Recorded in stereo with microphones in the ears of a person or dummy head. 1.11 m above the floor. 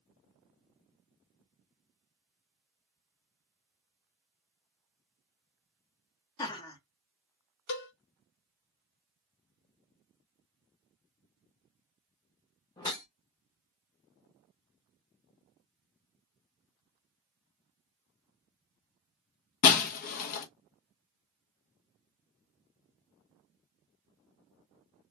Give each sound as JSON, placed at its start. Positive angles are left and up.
{"t": 6.4, "sound": "laughter", "side_deg": 35, "distance_m": 1.0}
{"t": 7.7, "sound": "a cowbell", "side_deg": 65, "distance_m": 0.8}
{"t": 12.8, "sound": "a whoosh", "side_deg": 20, "distance_m": 0.5}
{"t": 19.6, "sound": "breaking glass", "side_deg": 50, "distance_m": 0.5}